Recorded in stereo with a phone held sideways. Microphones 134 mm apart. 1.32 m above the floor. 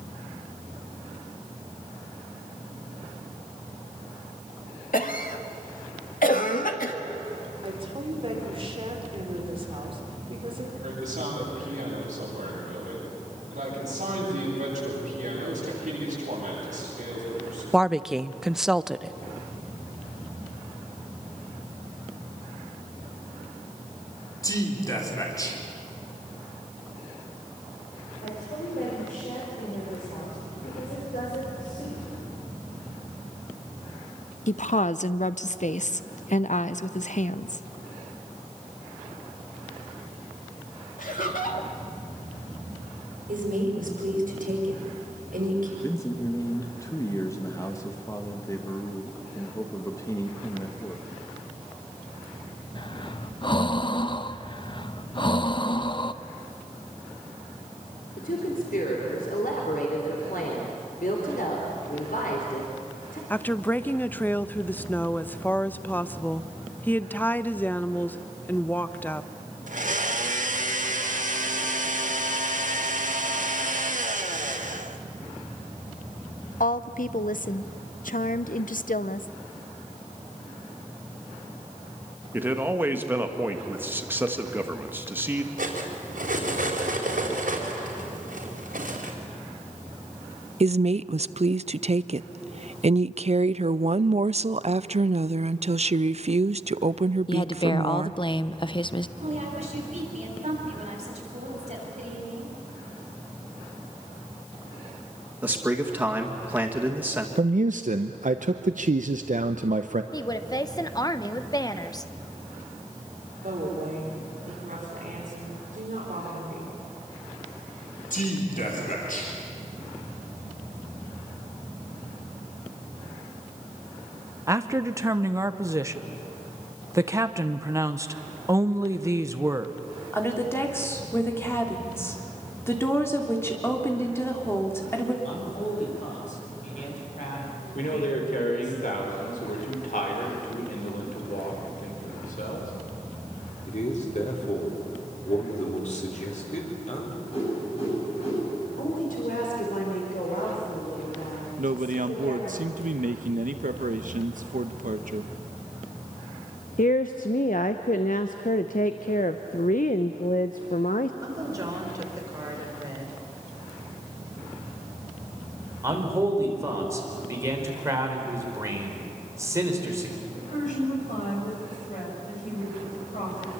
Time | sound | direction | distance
4.9 | a cough | 85° left | 2.5 m
7.6 | a woman speaking | 40° right (ahead or behind) | 4.5 m
10.7 | a man speaking | 60° right (ahead or behind) | 9.5 m
17.7 | a woman speaking | 5° right (ahead or behind) | 0.7 m
24.4 | a man speaking | 25° left (ahead or behind) | 4 m
28.2 | a woman speaking | 80° left | 7 m
34.5 | a woman speaking | 65° left (ahead or behind) | 0.7 m
41.0 | laughter | 85° left | 3 m
43.3 | a woman speaking | 75° right (ahead or behind) | 6.5 m
45.8 | a man speaking | 25° left (ahead or behind) | 2 m
52.8 | breathing | 35° left (ahead or behind) | 0.6 m
58.2 | a woman speaking | 90° left | 3.5 m
63.3 | a woman speaking | 15° left (ahead or behind) | 0.8 m
69.7 | a blender | 70° right (ahead or behind) | 1.4 m
76.6 | a woman speaking | 80° left | 0.8 m
82.3 | a man speaking | 15° right (ahead or behind) | 1.8 m
85.6 | cutlery clinking | 85° right | 4 m
90.6 | a woman speaking | 50° right (ahead or behind) | 0.5 m
97.3 | a woman speaking | 40° left (ahead or behind) | 0.7 m
99.2 | a woman speaking | 55° right (ahead or behind) | 7.5 m
105.4 | a man speaking | 10° right (ahead or behind) | 2 m
107.4 | a man speaking | 70° right (ahead or behind) | 0.7 m
110.1 | a woman speaking | 25° left (ahead or behind) | 1.1 m
113.4 | a woman speaking | 75° right (ahead or behind) | 4.5 m
118.1 | a man speaking | 75° left (ahead or behind) | 4 m
124.5 | a man speaking | 20° right (ahead or behind) | 1.0 m
130.1 | a woman speaking | 20° left (ahead or behind) | 3 m
135.2 | a man speaking | 65° left (ahead or behind) | 8.5 m
137.8 | a man speaking | 75° left (ahead or behind) | 5 m
143.7 | a man speaking | 60° left (ahead or behind) | 5 m
147.3 | a whoosh | 45° left (ahead or behind) | 9 m
148.8 | a woman speaking | 85° left | 4.5 m
151.6 | a man speaking | 80° right | 0.9 m
156.8 | a woman speaking | 80° left | 0.8 m
161.2 | a woman speaking | 25° right (ahead or behind) | 5 m
165.8 | a man speaking | 20° right (ahead or behind) | 4.5 m
170.3 | a woman speaking | 65° left (ahead or behind) | 7 m